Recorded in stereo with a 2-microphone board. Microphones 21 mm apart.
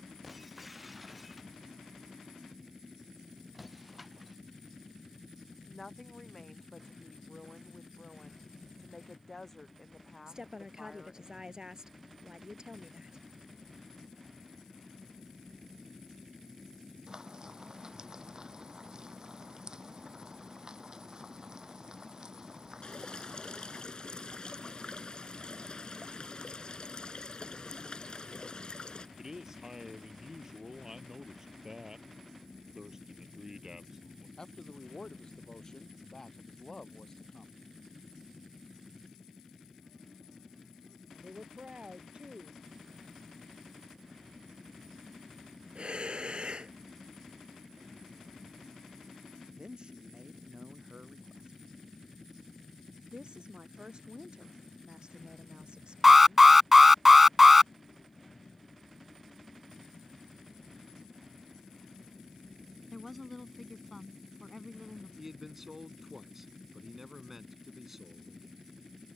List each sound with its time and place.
0.2 s breaking glass: 5° right (ahead or behind)
5.7 s a woman speaking: 20° left (ahead or behind)
10.3 s a woman speaking: 30° right (ahead or behind)
17.1 s frying: 35° right (ahead or behind)
22.8 s dripping: 45° left (ahead or behind)
29.2 s a man speaking: 25° right (ahead or behind)
34.4 s a man speaking: 30° left (ahead or behind)
41.1 s a woman speaking: 55° right (ahead or behind)
45.8 s breathing: 50° right (ahead or behind)
49.5 s a man speaking: 45° right (ahead or behind)
53.1 s a woman speaking: 45° right (ahead or behind)
56.0 s an alarm: 10° right (ahead or behind)
62.9 s a woman speaking: 5° left (ahead or behind)
65.2 s a man speaking: 15° right (ahead or behind)